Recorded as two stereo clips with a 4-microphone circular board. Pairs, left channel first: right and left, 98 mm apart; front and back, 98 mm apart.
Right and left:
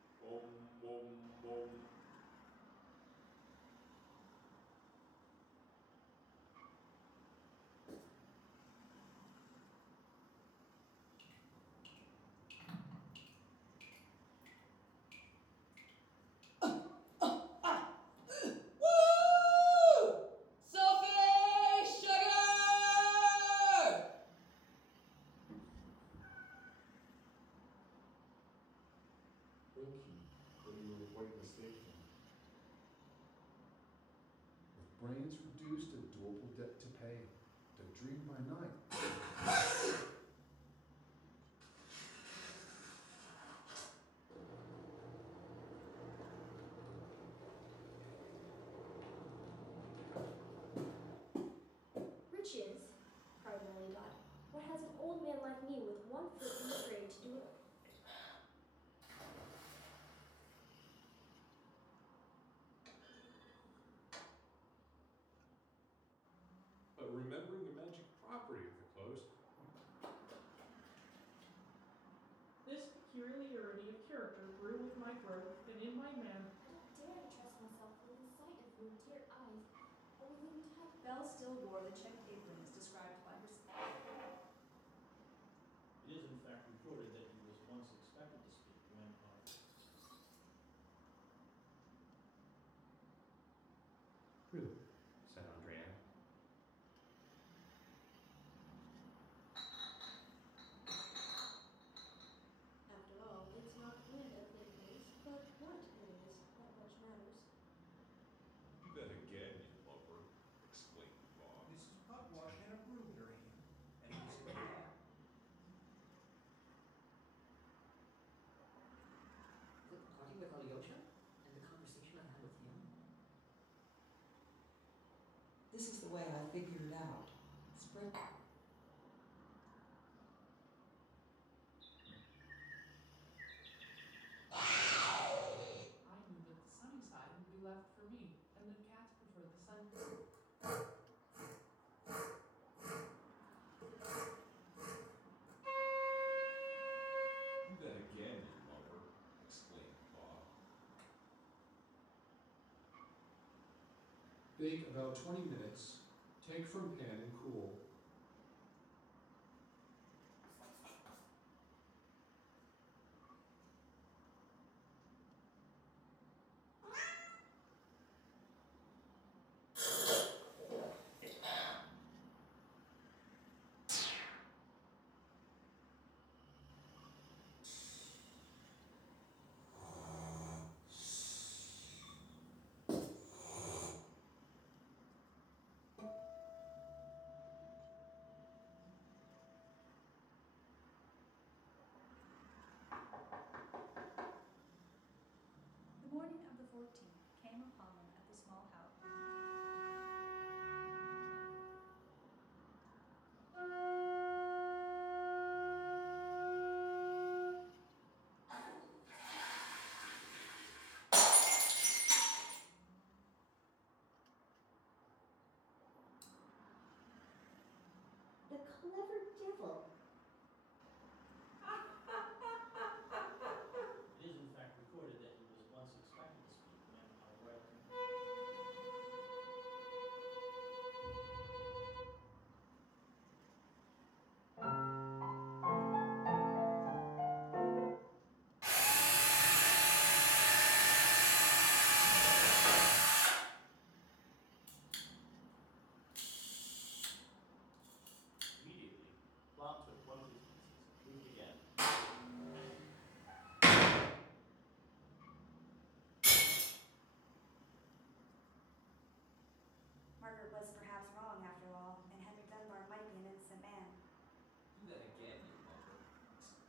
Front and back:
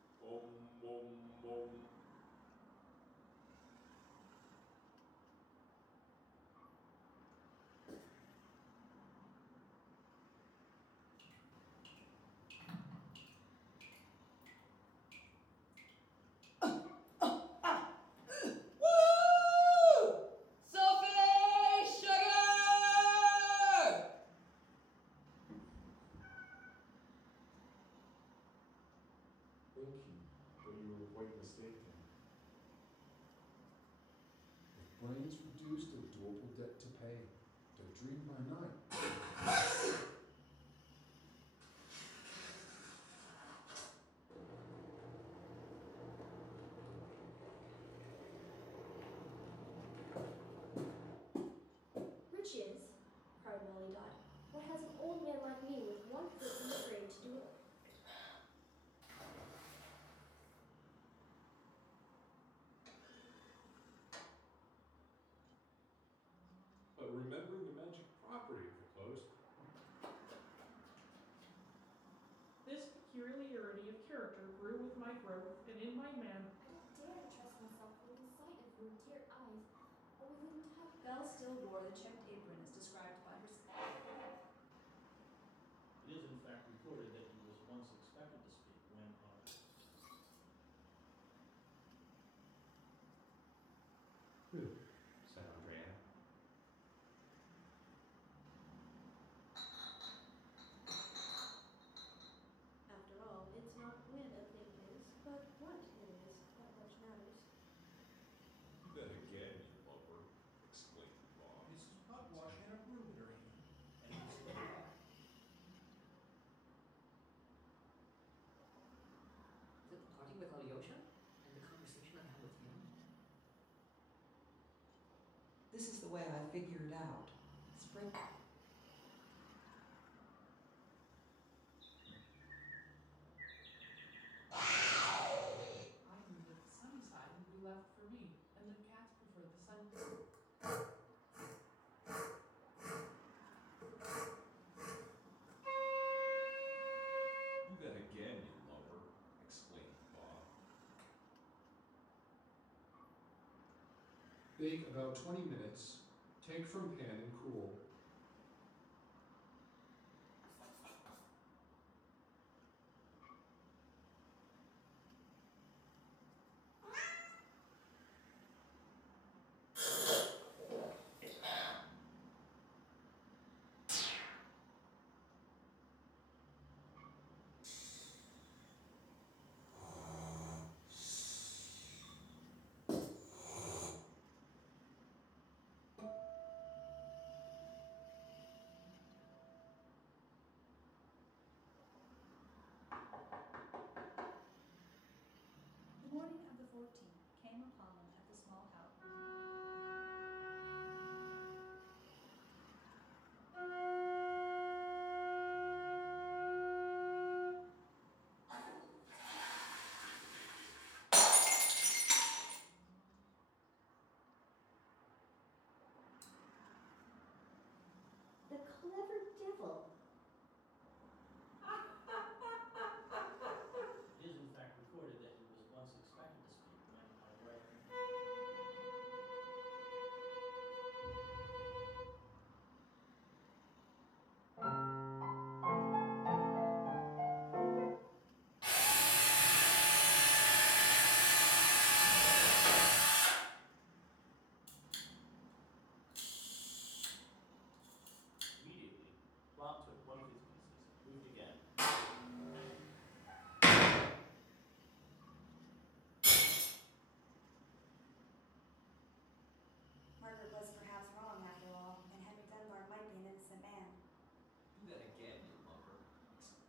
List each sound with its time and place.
0.2 s singing: 75° left, 1.0 m
7.9 s writing: 130° right, 1.4 m
11.2 s dripping: 170° right, 1.9 m
16.6 s a shout: 70° left, 0.5 m
18.8 s a shout: 105° left, 0.8 m
25.5 s a cat meowing: 70° left, 1.1 m
29.8 s a man speaking: 45° left, 1.0 m
34.8 s a man speaking: 15° right, 0.6 m
38.9 s a zipper: 155° right, 1.5 m
44.3 s boiling: 60° right, 0.6 m
50.1 s footsteps: 20° right, 1.7 m; by 52.1 s 40° left, 2 m
52.3 s a woman speaking: 175° left, 1.1 m
56.4 s a gasp: 145° right, 1.6 m
59.0 s a splash: 105° left, 1.2 m
62.9 s a clunk: 10° left, 1.5 m
67.0 s a man speaking: 175° left, 0.9 m
69.7 s running footsteps: 70° right, 1.6 m; by 71.5 s 10° left, 1.8 m
72.7 s a woman speaking: 90° left, 0.5 m
76.6 s a woman speaking: 130° right, 1.1 m
81.0 s a woman speaking: 30° left, 0.9 m
83.7 s a squeak: 20° left, 1.1 m
86.0 s a man speaking: 80° left, 1.2 m
89.5 s cutlery clinking: 120° right, 0.8 m
94.5 s a man speaking: 155° right, 0.5 m
99.5 s a clink: 25° right, 0.6 m
102.9 s a woman speaking: 70° right, 0.6 m
108.8 s a man speaking: 15° right, 0.6 m
111.7 s a man speaking: 150° right, 0.9 m
114.1 s a cough: 15° left, 1.3 m
119.9 s a man speaking: 95° left, 1.0 m
125.7 s a woman speaking: 100° right, 0.7 m
128.1 s tapping: 65° left, 0.7 m
131.8 s a bird: 10° left, 1.0 m
134.5 s a scream: 55° right, 0.6 m
136.1 s a woman speaking: 165° right, 1.5 m
139.9 s sawing: 95° left, 0.5 m
145.6 s a flute: 55° left, 1.8 m
147.7 s a man speaking: 120° right, 1.8 m
151.0 s chopping: 120° left, 1.4 m
154.6 s a man speaking: 115° right, 1.5 m
160.4 s writing: 120° right, 1.4 m
166.8 s a cat meowing: 95° left, 1.3 m
169.8 s a gasp: 120° right, 1.8 m
173.9 s a whoosh: 105° left, 0.8 m
177.6 s snoring: 130° right, 0.8 m
182.9 s writing: 50° left, 0.9 m
186.0 s a guitar: 135° right, 1.0 m
192.9 s knocking: 50° right, 0.8 m
196.0 s a woman speaking: 175° left, 0.6 m
199.0 s a trumpet: 130° right, 1.9 m
203.5 s a flute: 110° left, 1.3 m
208.5 s a toilet flushing: 170° right, 1.8 m
211.1 s breaking glass: 95° left, 0.8 m
216.2 s chewing: 65° right, 0.5 m
218.5 s a woman speaking: 90° left, 1.0 m
221.6 s laughter: 25° left, 1.7 m
224.1 s a man speaking: 30° left, 1.3 m
227.9 s a violin: 105° right, 0.7 m
231.0 s a thud: 155° left, 1.6 m
234.6 s a piano: 140° right, 1.6 m
238.6 s a drill: 35° left, 0.6 m
244.7 s a camera shutter: 15° right, 0.7 m
248.6 s a man speaking: 135° right, 0.9 m
251.8 s a door slam: 45° left, 0.5 m
256.2 s breaking glass: 175° right, 1.3 m
260.2 s a woman speaking: 15° right, 0.8 m
264.8 s a man speaking: 75° left, 1.8 m